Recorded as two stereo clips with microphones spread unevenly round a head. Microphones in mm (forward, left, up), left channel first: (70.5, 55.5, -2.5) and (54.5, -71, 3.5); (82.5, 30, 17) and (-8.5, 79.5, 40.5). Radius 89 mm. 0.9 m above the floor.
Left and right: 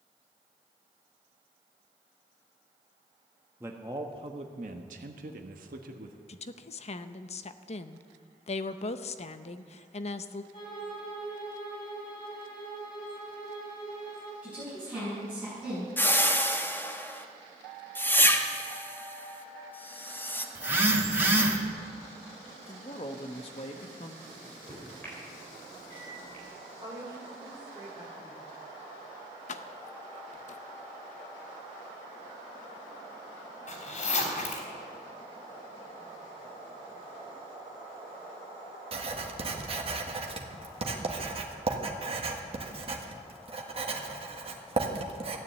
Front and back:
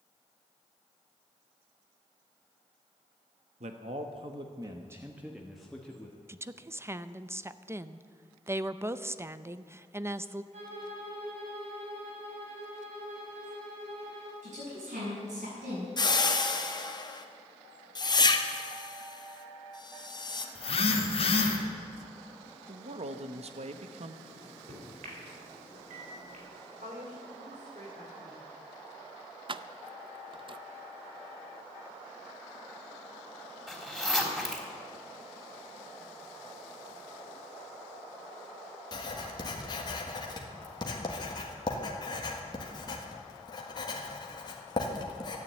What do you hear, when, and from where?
3.6 s a man speaking: 175° right, 1.2 m; by 6.2 s 105° right, 1.6 m
6.3 s a woman speaking: 80° left, 0.7 m
10.5 s a violin: 145° left, 4 m
14.4 s a woman speaking: 175° left, 6 m
16.0 s a whoosh: 10° left, 1.5 m
20.6 s a phone buzzing: 25° right, 2 m
22.7 s a man speaking: 130° left, 1.0 m
24.2 s a microwave: 165° left, 4 m
26.8 s a woman speaking: 170° right, 3 m
29.5 s keys jangling: 105° left, 0.6 m
33.7 s a zipper: 65° left, 3.5 m
38.9 s writing: 60° right, 1.7 m